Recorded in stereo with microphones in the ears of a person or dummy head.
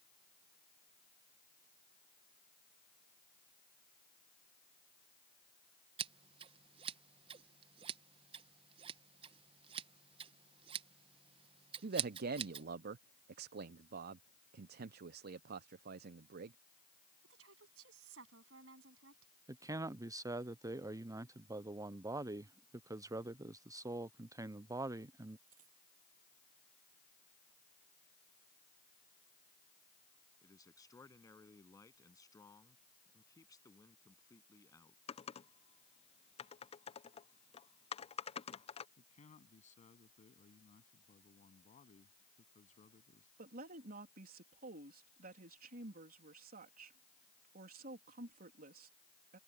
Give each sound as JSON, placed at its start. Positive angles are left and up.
{"t": 6.0, "sound": "scissors", "side_deg": -30}
{"t": 11.8, "sound": "a man speaking", "side_deg": -60}
{"t": 17.2, "sound": "a woman speaking", "side_deg": -85}
{"t": 19.5, "sound": "a man speaking", "side_deg": -25}
{"t": 25.5, "sound": "a dropped coin", "side_deg": -55}
{"t": 30.4, "sound": "a man speaking", "side_deg": 15}
{"t": 35.1, "sound": "typing on a keyboard", "side_deg": 30}
{"t": 39.0, "sound": "a man speaking", "side_deg": 35}
{"t": 43.4, "sound": "a woman speaking", "side_deg": -55}